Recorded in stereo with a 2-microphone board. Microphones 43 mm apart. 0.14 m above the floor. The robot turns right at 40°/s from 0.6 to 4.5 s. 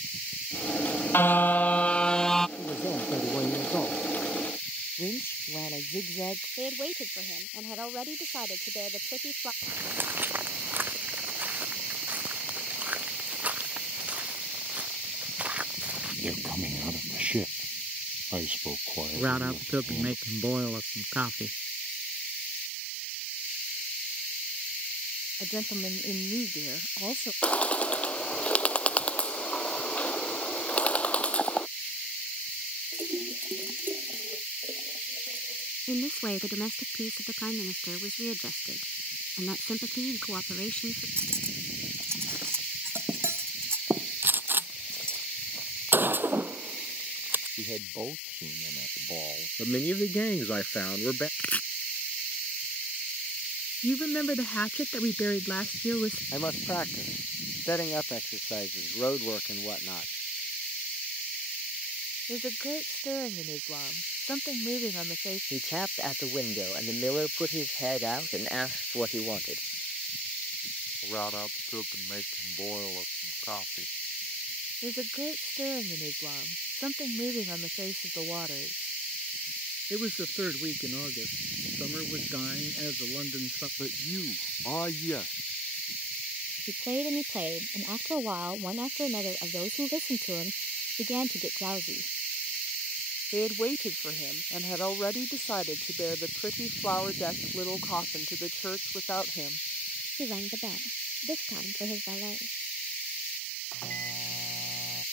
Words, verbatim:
was then thirty-one years old. Winch ran a zigzag. They had waited for him and had already decided to bear the tricky flight. They're coming out of the ship. I spoke quietly. Route out the cook and make him boil us some coffee. A gentleman in new gear also... In this way, the domestic peace of the Prime Minister was readjusted, and that sympathy and cooperation for... We had both seen them at the ball, but many of the gangs I found were back. You remember the hatchet that we buried last year with... I must practice. Setting up exercises, road work, and whatnot. There's a great stirring in Islam. Something moving on the face. He tapped at the window, and the miller put his head out and asked what he wanted. I'll route out the cook and make him boil us some coffee. There's a great stirring in Islam. Something moving on the face of the waters. It was the third week in August. Summer was dying as the London sun. But you, ah yes. He played and he played, and after a while, one after another of those who listened to him began to get drowsy. They had waited for him, and had already decided to bear the pretty flower-decked little coffin to the church without him. He rang the bell, this time for his valet.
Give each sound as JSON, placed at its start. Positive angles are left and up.
{"t": 1.1, "sound": "a car horn", "azimuth_deg": 120}
{"t": 2.6, "sound": "a man speaking", "azimuth_deg": 100}
{"t": 5.0, "sound": "a woman speaking", "side_deg": 65}
{"t": 6.6, "sound": "a woman speaking", "side_deg": -15}
{"t": 9.6, "sound": "footsteps", "side_deg": -55}
{"t": 16.2, "sound": "a man speaking", "side_deg": -30}
{"t": 19.1, "sound": "a man speaking", "side_deg": -35}
{"t": 25.4, "sound": "a woman speaking", "side_deg": 55}
{"t": 27.4, "sound": "a bird", "side_deg": 30}
{"t": 32.9, "sound": "a splash", "side_deg": -55}
{"t": 35.9, "sound": "a woman speaking", "side_deg": 25}
{"t": 41.2, "sound": "cutlery clinking", "side_deg": -75}
{"t": 44.2, "sound": "a gunshot", "side_deg": -55}
{"t": 47.6, "sound": "a man speaking", "side_deg": -45}
{"t": 49.6, "sound": "a man speaking", "side_deg": 40}
{"t": 51.4, "sound": "chopping", "side_deg": 40}
{"t": 53.8, "sound": "a woman speaking", "side_deg": 40}
{"t": 56.3, "sound": "a man speaking", "side_deg": 85}
{"t": 62.3, "sound": "a woman speaking", "side_deg": 30}
{"t": 65.5, "sound": "a man speaking", "side_deg": 5}
{"t": 71.0, "sound": "a man speaking", "side_deg": 35}
{"t": 74.8, "sound": "a woman speaking", "side_deg": -45}
{"t": 79.9, "sound": "a man speaking", "side_deg": -35}
{"t": 83.8, "sound": "a man speaking", "side_deg": 60}
{"t": 86.7, "sound": "a woman speaking", "side_deg": -40}
{"t": 93.3, "sound": "a woman speaking", "side_deg": 50}
{"t": 100.2, "sound": "a woman speaking", "side_deg": -50}
{"t": 103.7, "sound": "a microwave", "side_deg": 40}